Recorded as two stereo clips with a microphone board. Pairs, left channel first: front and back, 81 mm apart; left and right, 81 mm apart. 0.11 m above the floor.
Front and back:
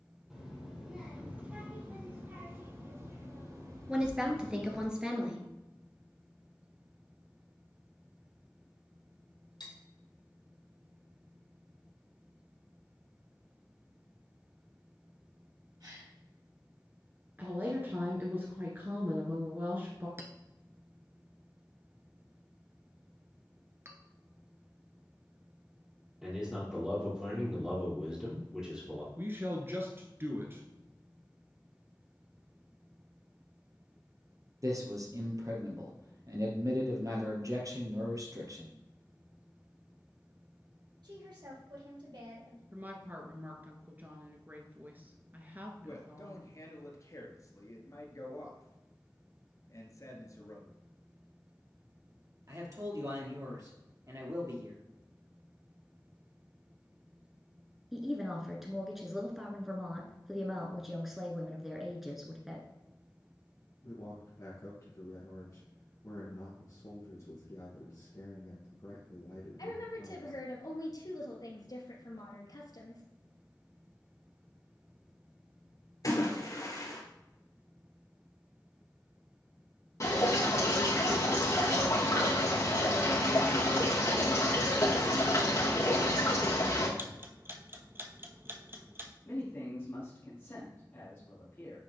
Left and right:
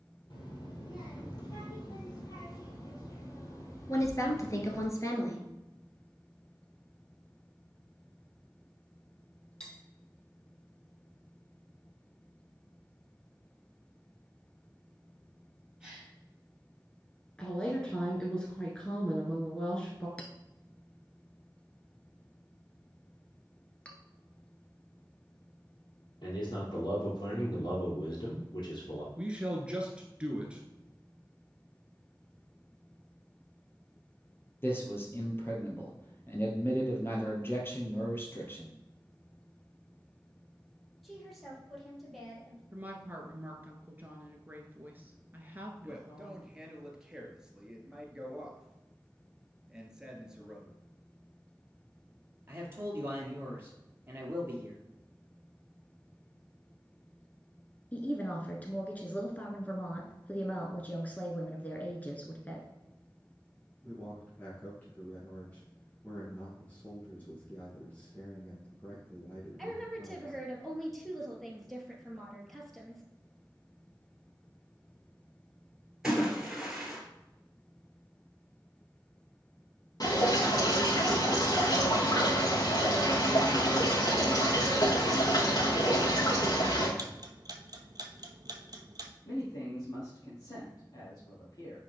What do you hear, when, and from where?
0.3 s a child speaking: 95° left, 2.5 m; by 4.9 s 145° left, 3 m
3.9 s a woman speaking: 105° left, 1.5 m
9.6 s cutlery clinking: 15° left, 2 m
15.8 s a gasp: 165° right, 3 m
17.4 s a woman speaking: 155° left, 1.5 m
20.2 s a clink: 155° left, 1.1 m
26.2 s a man speaking: 100° left, 2.5 m
29.2 s a man speaking: 155° right, 1.2 m
34.6 s a man speaking: 145° left, 2 m
41.0 s a woman speaking: straight behind, 3 m
42.7 s a woman speaking: 135° right, 1.3 m
45.8 s a man speaking: 10° right, 1.7 m
52.5 s a man speaking: 145° right, 2.5 m
57.9 s a woman speaking: 100° left, 1.2 m
63.8 s a man speaking: 25° left, 2.5 m
69.6 s a woman speaking: straight ahead, 1.8 m
76.0 s a splash: 10° right, 2.5 m
80.0 s dripping: 50° left, 3 m
87.0 s ticking: 120° right, 1.0 m
89.2 s a man speaking: 60° left, 3 m